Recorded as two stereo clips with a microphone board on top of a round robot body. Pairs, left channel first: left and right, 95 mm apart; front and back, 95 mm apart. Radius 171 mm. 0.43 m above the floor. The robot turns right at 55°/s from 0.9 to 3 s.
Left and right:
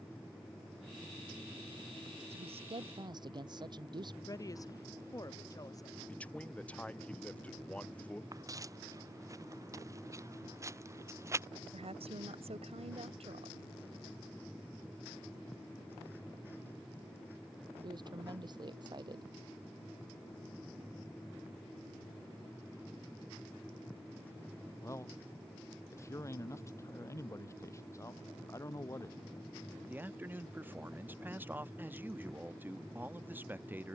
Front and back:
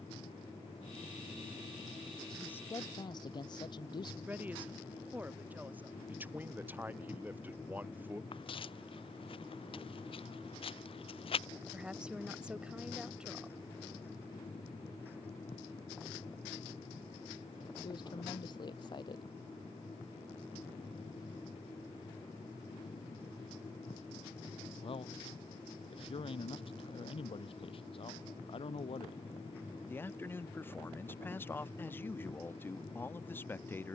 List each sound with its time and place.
2.3 s a man speaking: 85° right; by 4.2 s 45° right
4.2 s a woman speaking: 115° left
6.1 s a man speaking: 145° left
8.3 s footsteps: 35° right; by 11.5 s 30° right
11.7 s a woman speaking: 100° right
17.8 s a woman speaking: 45° right
24.8 s a man speaking: 30° left
29.9 s a man speaking: 40° right